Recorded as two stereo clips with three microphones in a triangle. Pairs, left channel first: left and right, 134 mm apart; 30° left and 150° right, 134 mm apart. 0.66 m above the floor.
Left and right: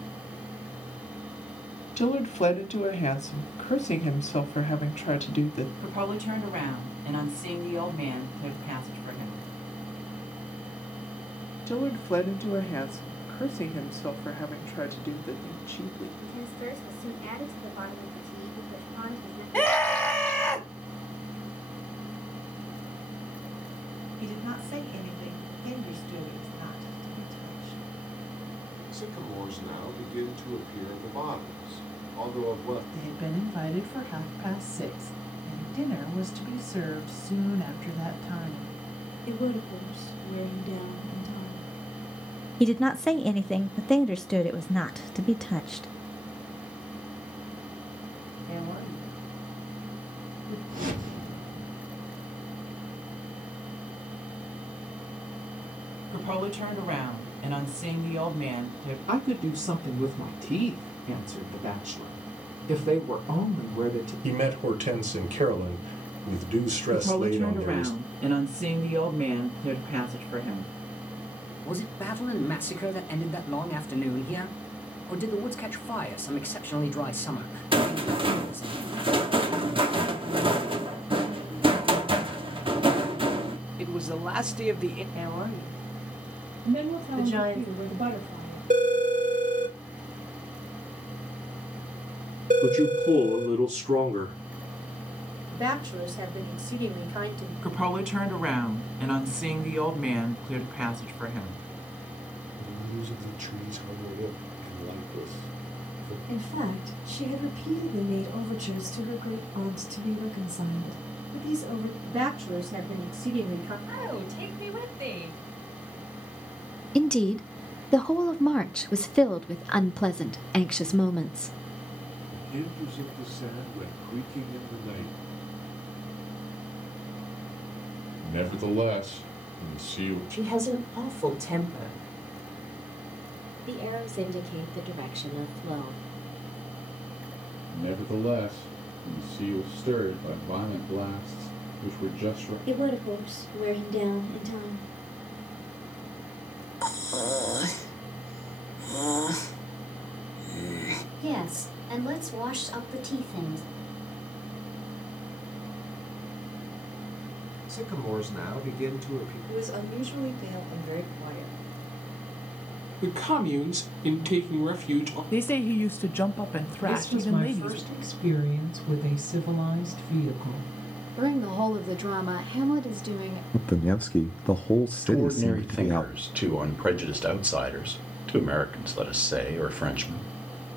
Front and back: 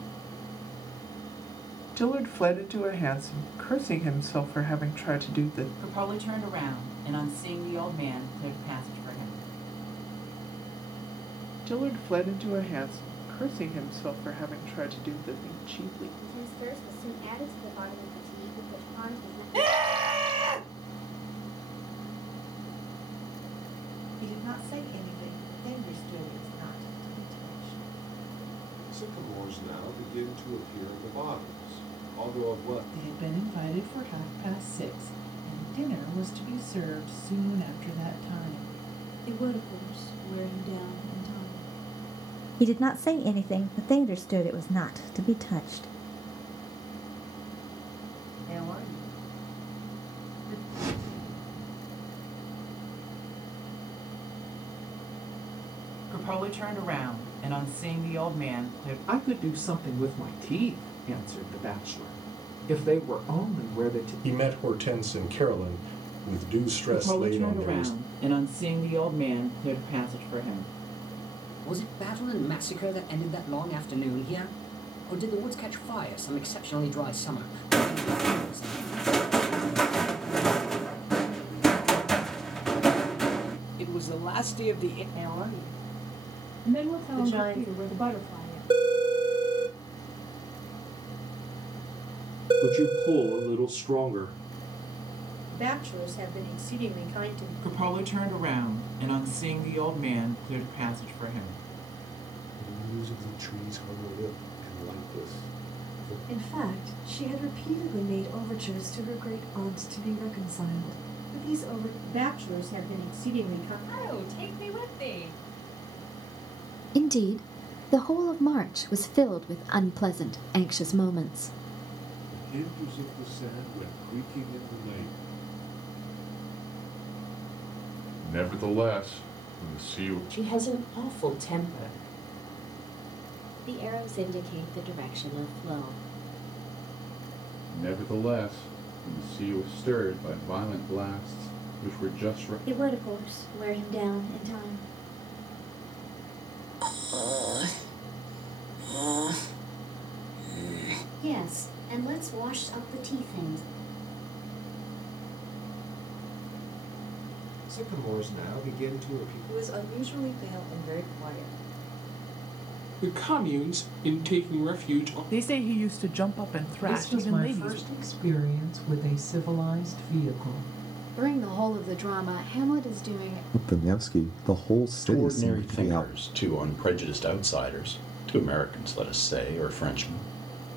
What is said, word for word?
Dillard fled into her hansom, cursing himself for having tried to do the... Rapoli turned around, and on seeing the old man, cleared the passage for him. Dillard fled into her hansom, cursing himself for having tried to do the thing cheaply. His thirst was soon added to the bodily fatigue with which Hans was not... He did not say anything. Henry stood his not to be touched. Sycamores now begin to appear in the bottoms, although of what? They had been invited for half past six, and dinner was to be served soon after that time. It would, of course, wear him down in time. He did not say anything, but they understood it was not to be touched. How are you? Rapoli turned around, and on seeing the old man... I could do something with my teeth, answered the bachelor, if they were only where the teeth... He met Hortense and Carolyn, with due stress laid on theirs. Rapoli turned around, and on seeing the old man, cleared a passage for him. Was it battle and massacre that ended that long afternoon here? Or did the woods catch fire some exceptionally dry summer? It was the last day of the... How are you? And then we'll tell the giant where the butterfly is. Would you pull a little stronger? Bachelors have been exceedingly kind to me. Rapoli turned around, and on seeing the old man, cleared a passage for him. The leaves of the trees hung limp and lifeless. In fact, she had repeatedly made overtures to her great aunt to be reconciled. But these over bachelors have been exceedingly kind. Oh, take me with thee. Indeed, the whole of March was filled with unpleasant, anxious moments. The hinges of the sand went creaking in the night. Nevertheless, when the sea... She has an awful temper. The arrows indicate the direction of flow. Nevertheless, when the sea was stirred by violent blasts, which were just right... It would, of course, wear him down in time. Yes, and let's wash up the tea things. Sycamores now begin to appear. It was unusually pale and very quiet. The communes, in taking refuge... They say he used to jump up and thrash even ladies. This was my ladies. first experience with a civilized vehicle. During the whole of the drama, Hamlet is doing... The Nevsky, the whole city... To ordinary thinkers, to unprejudiced outsiders, to Americans, let us say, or Frenchmen.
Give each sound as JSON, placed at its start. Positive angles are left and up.
{"t": 2.0, "sound": "a woman speaking", "azimuth_deg": 100, "distance_m": 1.3}
{"t": 5.8, "sound": "a woman speaking", "azimuth_deg": -100, "distance_m": 4.0}
{"t": 11.7, "sound": "a woman speaking", "azimuth_deg": 140, "distance_m": 1.1}
{"t": 16.2, "sound": "a woman speaking", "azimuth_deg": -110, "distance_m": 6.5}
{"t": 19.5, "sound": "a scream", "azimuth_deg": 180, "distance_m": 1.7}
{"t": 24.2, "sound": "a woman speaking", "azimuth_deg": -95, "distance_m": 5.5}
{"t": 28.9, "sound": "a man speaking", "azimuth_deg": -140, "distance_m": 5.0}
{"t": 32.9, "sound": "a woman speaking", "azimuth_deg": -155, "distance_m": 3.5}
{"t": 39.3, "sound": "a woman speaking", "azimuth_deg": 65, "distance_m": 2.0}
{"t": 42.6, "sound": "a woman speaking", "azimuth_deg": 10, "distance_m": 0.5}
{"t": 48.5, "sound": "a woman speaking", "azimuth_deg": -70, "distance_m": 4.0}
{"t": 50.7, "sound": "a whoosh", "azimuth_deg": -85, "distance_m": 4.5}
{"t": 56.1, "sound": "a woman speaking", "azimuth_deg": -70, "distance_m": 3.5}
{"t": 59.1, "sound": "a woman speaking", "azimuth_deg": -75, "distance_m": 4.5}
{"t": 64.2, "sound": "a man speaking", "azimuth_deg": -115, "distance_m": 2.0}
{"t": 66.9, "sound": "a woman speaking", "azimuth_deg": -110, "distance_m": 5.5}
{"t": 71.7, "sound": "a man speaking", "azimuth_deg": 25, "distance_m": 1.4}
{"t": 77.7, "sound": "a rattle", "azimuth_deg": -55, "distance_m": 1.1}
{"t": 83.8, "sound": "a man speaking", "azimuth_deg": -10, "distance_m": 1.0}
{"t": 85.2, "sound": "a woman speaking", "azimuth_deg": -100, "distance_m": 4.5}
{"t": 86.6, "sound": "a woman speaking", "azimuth_deg": -75, "distance_m": 3.5}
{"t": 88.7, "sound": "a phone ringing", "azimuth_deg": -95, "distance_m": 1.4}
{"t": 92.6, "sound": "a man speaking", "azimuth_deg": -115, "distance_m": 5.5}
{"t": 95.5, "sound": "a woman speaking", "azimuth_deg": -145, "distance_m": 2.5}
{"t": 97.6, "sound": "a woman speaking", "azimuth_deg": -170, "distance_m": 2.5}
{"t": 102.6, "sound": "a man speaking", "azimuth_deg": -90, "distance_m": 1.9}
{"t": 106.3, "sound": "a woman speaking", "azimuth_deg": -65, "distance_m": 4.5}
{"t": 112.0, "sound": "a woman speaking", "azimuth_deg": -130, "distance_m": 5.0}
{"t": 113.9, "sound": "a woman speaking", "azimuth_deg": -30, "distance_m": 3.0}
{"t": 117.0, "sound": "a woman speaking", "azimuth_deg": 15, "distance_m": 0.7}
{"t": 122.3, "sound": "a man speaking", "azimuth_deg": -130, "distance_m": 5.0}
{"t": 128.2, "sound": "a man speaking", "azimuth_deg": -70, "distance_m": 3.0}
{"t": 130.3, "sound": "a woman speaking", "azimuth_deg": -20, "distance_m": 1.9}
{"t": 133.7, "sound": "a woman speaking", "azimuth_deg": -120, "distance_m": 2.0}
{"t": 137.7, "sound": "a man speaking", "azimuth_deg": -65, "distance_m": 2.0}
{"t": 142.7, "sound": "a woman speaking", "azimuth_deg": -75, "distance_m": 4.5}
{"t": 146.8, "sound": "breathing", "azimuth_deg": 160, "distance_m": 0.9}
{"t": 151.2, "sound": "a woman speaking", "azimuth_deg": -145, "distance_m": 5.0}
{"t": 157.7, "sound": "a man speaking", "azimuth_deg": -160, "distance_m": 3.0}
{"t": 159.5, "sound": "a woman speaking", "azimuth_deg": -105, "distance_m": 2.0}
{"t": 163.0, "sound": "a man speaking", "azimuth_deg": -115, "distance_m": 2.5}
{"t": 165.3, "sound": "a woman speaking", "azimuth_deg": 60, "distance_m": 0.8}
{"t": 166.8, "sound": "a woman speaking", "azimuth_deg": -85, "distance_m": 4.0}
{"t": 171.2, "sound": "a woman speaking", "azimuth_deg": -115, "distance_m": 1.1}
{"t": 173.5, "sound": "a man speaking", "azimuth_deg": 25, "distance_m": 0.6}
{"t": 175.1, "sound": "a man speaking", "azimuth_deg": -10, "distance_m": 1.8}